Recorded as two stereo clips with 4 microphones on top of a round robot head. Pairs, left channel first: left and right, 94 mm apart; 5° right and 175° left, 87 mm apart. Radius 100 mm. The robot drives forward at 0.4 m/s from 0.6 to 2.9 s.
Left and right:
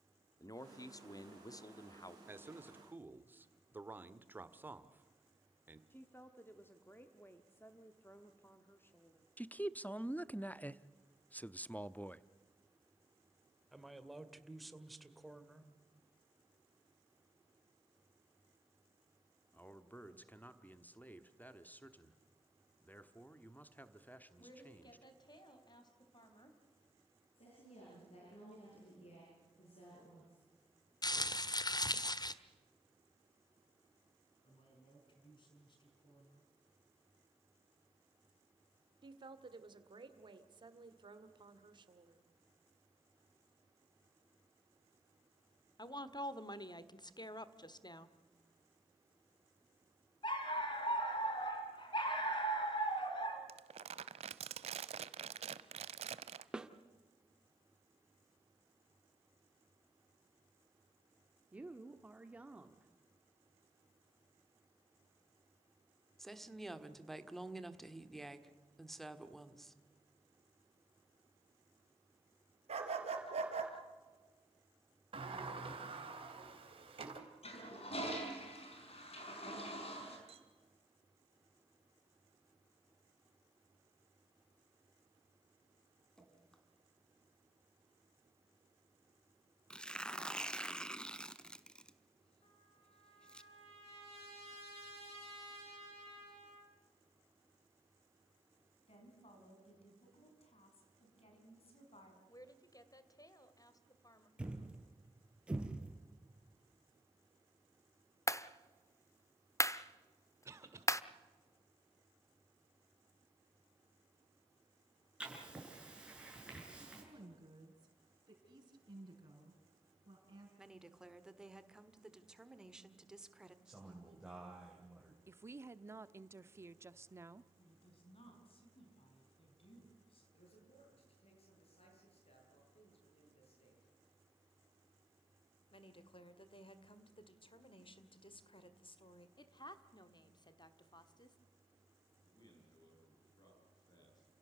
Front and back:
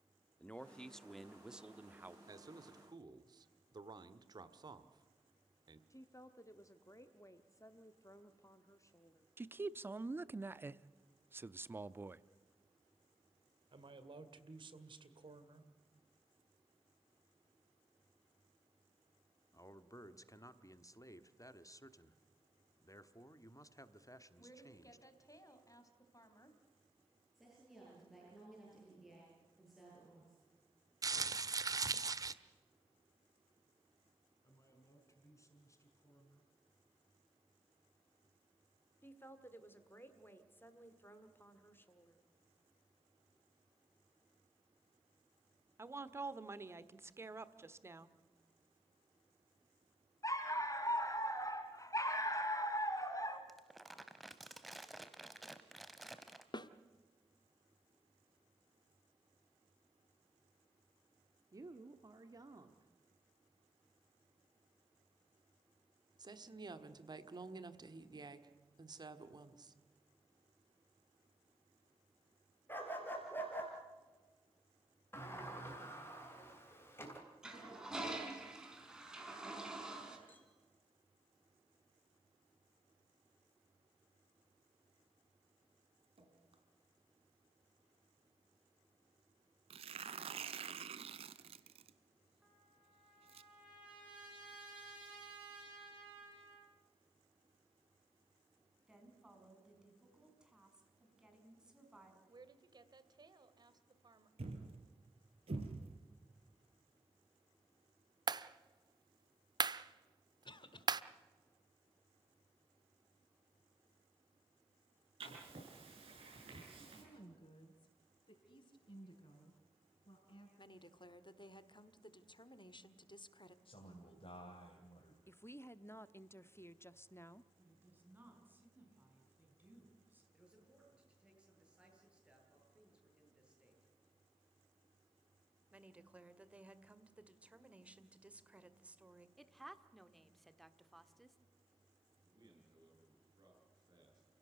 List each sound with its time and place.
0.4 s a man speaking: 65° left, 1.1 m; by 2.2 s 115° left, 1.1 m
2.3 s a man speaking: 150° right, 1.3 m; by 5.8 s 155° right, 1.5 m
5.9 s a woman speaking: 30° left, 1.1 m
9.4 s a man speaking: 145° left, 0.8 m
13.7 s a man speaking: straight behind, 2 m
19.5 s a man speaking: 25° left, 1.4 m
24.4 s a woman speaking: 45° left, 3.5 m
27.3 s a woman speaking: 85° left, 9 m
31.0 s crumpling: 130° left, 1.2 m
34.4 s a man speaking: 50° left, 6 m
39.0 s a woman speaking: 70° right, 1.9 m
45.8 s a woman speaking: 120° left, 1.4 m
50.2 s a dog barking: 45° left, 2.5 m
53.5 s crumpling: 95° right, 0.7 m
56.5 s a snare drum: 10° right, 1.1 m
61.5 s a woman speaking: 160° right, 1.4 m
66.2 s a woman speaking: 175° left, 1.7 m
72.7 s a dog barking: 80° right, 3 m
75.1 s a sliding door: 70° right, 3 m
77.4 s a toilet flushing: 90° left, 5 m
80.3 s a clink: 75° right, 2 m
86.2 s dripping: 175° left, 3.5 m
89.7 s tearing paper: 170° left, 0.9 m
92.4 s a trumpet: 95° left, 8.5 m
98.9 s a woman speaking: 90° left, 6.5 m
102.3 s a woman speaking: 140° left, 2 m
104.4 s a thud: 170° right, 3 m
108.3 s a clap: 145° left, 0.9 m
110.5 s a cough: 30° right, 2 m
115.2 s writing: 170° right, 7 m
116.8 s a woman speaking: 45° right, 6 m
120.6 s a woman speaking: 10° right, 1.4 m
123.7 s a man speaking: 10° right, 3 m
125.3 s a woman speaking: 45° right, 0.8 m
127.6 s a woman speaking: 105° left, 6.5 m
130.3 s a man speaking: 95° left, 10 m
135.7 s a woman speaking: 100° left, 2 m
139.4 s a woman speaking: 80° left, 1.7 m
142.2 s a man speaking: 135° left, 8 m